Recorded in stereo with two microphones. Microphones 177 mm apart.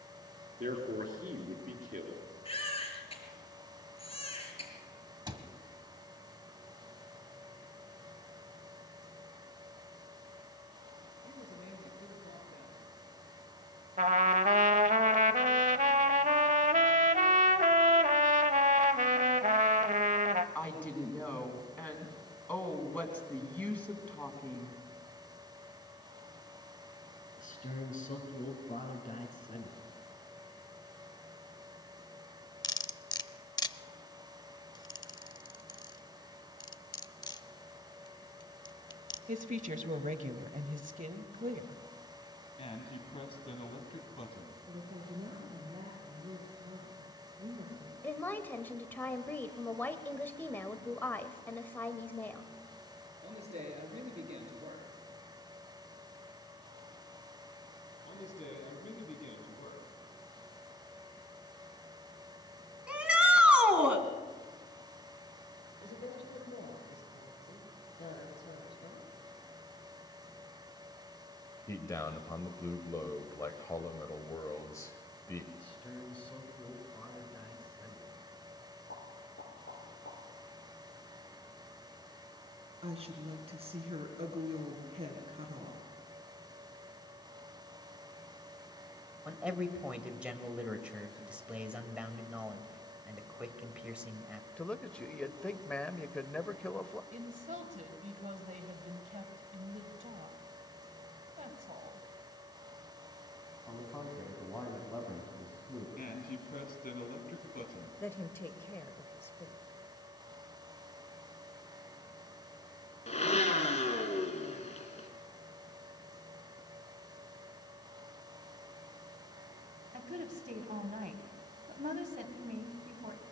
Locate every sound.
0.6 s a man speaking: 50° right (ahead or behind), 4 m
2.5 s a baby crying: 35° left (ahead or behind), 3.5 m
5.3 s a cupboard door: 25° right (ahead or behind), 1.5 m
11.2 s a man speaking: 70° left (ahead or behind), 7.5 m
14.0 s a trumpet: 45° right (ahead or behind), 0.8 m
20.6 s a woman speaking: 10° left (ahead or behind), 3 m
27.4 s a man speaking: 45° left (ahead or behind), 4 m
32.6 s cutlery clinking: 25° left (ahead or behind), 0.6 m
39.3 s a woman speaking: 45° right (ahead or behind), 1.2 m
42.6 s a man speaking: 35° left (ahead or behind), 1.9 m
44.7 s a woman speaking: 30° right (ahead or behind), 6 m
48.0 s a woman speaking: 10° left (ahead or behind), 1.0 m
53.2 s a man speaking: 40° right (ahead or behind), 5 m
58.0 s a man speaking: 45° left (ahead or behind), 3 m
62.9 s a shout: 5° right (ahead or behind), 2.5 m
65.8 s a woman speaking: 80° left, 9 m
71.7 s a man speaking: 20° left (ahead or behind), 1.1 m
75.5 s a man speaking: 5° left (ahead or behind), 4.5 m
78.9 s a pop: 75° left (ahead or behind), 9 m
82.8 s a woman speaking: 35° right (ahead or behind), 3.5 m
89.2 s a man speaking: 5° right (ahead or behind), 1.8 m
94.6 s a man speaking: 5° left (ahead or behind), 0.9 m
97.1 s a woman speaking: 45° right (ahead or behind), 1.8 m
103.7 s a man speaking: 10° left (ahead or behind), 3 m
106.0 s a man speaking: 60° left (ahead or behind), 3 m
108.0 s a woman speaking: 15° left (ahead or behind), 0.9 m
113.1 s a blender: 40° left (ahead or behind), 2.5 m
119.9 s a woman speaking: 45° right (ahead or behind), 2 m